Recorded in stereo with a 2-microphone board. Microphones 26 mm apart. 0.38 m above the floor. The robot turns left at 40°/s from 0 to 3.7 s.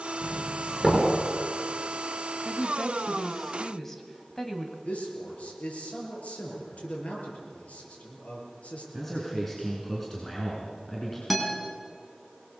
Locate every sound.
0.2 s a doorbell: 10° right (ahead or behind), 6.5 m; by 1.1 s 40° right (ahead or behind), 6.5 m
2.5 s a woman speaking: 145° right, 2.5 m; by 4.8 s 165° left, 2.5 m
4.8 s a man speaking: 75° left (ahead or behind), 8.5 m
8.9 s a man speaking: 5° left (ahead or behind), 5 m
11.3 s a guitar: centre (ahead or behind), 4 m